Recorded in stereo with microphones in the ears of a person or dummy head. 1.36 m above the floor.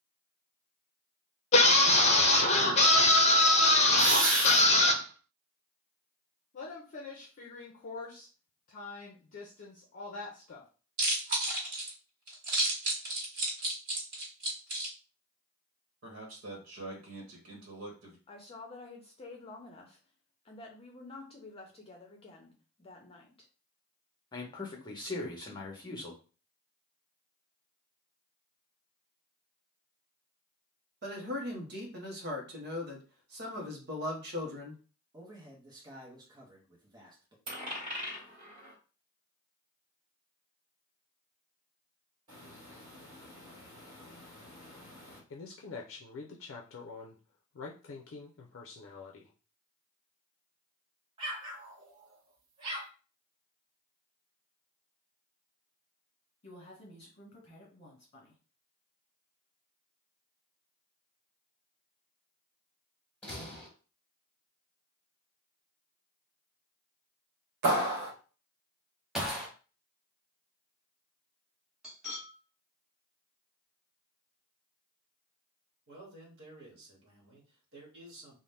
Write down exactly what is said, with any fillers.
Let him finish figuring course, time, distance, all that stuff. Perhaps that gigantic intellect of... I saw that I had stayed long enough, and that we were not to be left together again that night. I am perfectly serious in my refusal. But it hurt him deep in his heart to know that some of his beloved children... Overhead, the sky was covered with vast... In this connection, read the chapter on right thinking and personality. You will have the music room prepared at once, Bunny. Well, then, there is, said Lamley. There is some...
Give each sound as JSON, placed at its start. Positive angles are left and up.
{"t": 1.5, "sound": "a scream", "side_deg": 40, "distance_m": 0.6}
{"t": 3.9, "sound": "a drill", "side_deg": -20, "distance_m": 1.2}
{"t": 6.5, "sound": "a woman speaking", "side_deg": 50, "distance_m": 0.6}
{"t": 11.0, "sound": "chewing", "side_deg": -50, "distance_m": 1.4}
{"t": 16.0, "sound": "a man speaking", "side_deg": -85, "distance_m": 1.0}
{"t": 18.3, "sound": "a woman speaking", "side_deg": 30, "distance_m": 0.8}
{"t": 24.3, "sound": "a man speaking", "side_deg": 25, "distance_m": 0.9}
{"t": 31.0, "sound": "a man speaking", "side_deg": -50, "distance_m": 0.7}
{"t": 35.1, "sound": "a man speaking", "side_deg": -20, "distance_m": 0.7}
{"t": 37.5, "sound": "a dropped coin", "side_deg": -40, "distance_m": 1.3}
{"t": 42.3, "sound": "a hiss", "side_deg": -30, "distance_m": 1.3}
{"t": 45.3, "sound": "a man speaking", "side_deg": 70, "distance_m": 0.5}
{"t": 51.2, "sound": "an explosion", "side_deg": -35, "distance_m": 0.6}
{"t": 56.4, "sound": "a woman speaking", "side_deg": 35, "distance_m": 1.4}
{"t": 63.2, "sound": "a door slam", "side_deg": 0, "distance_m": 1.1}
{"t": 67.6, "sound": "a clap", "side_deg": -60, "distance_m": 1.0}
{"t": 69.2, "sound": "a gunshot", "side_deg": 0, "distance_m": 0.6}
{"t": 71.8, "sound": "cutlery clinking", "side_deg": -5, "distance_m": 0.8}
{"t": 75.9, "sound": "a man speaking", "side_deg": -65, "distance_m": 1.1}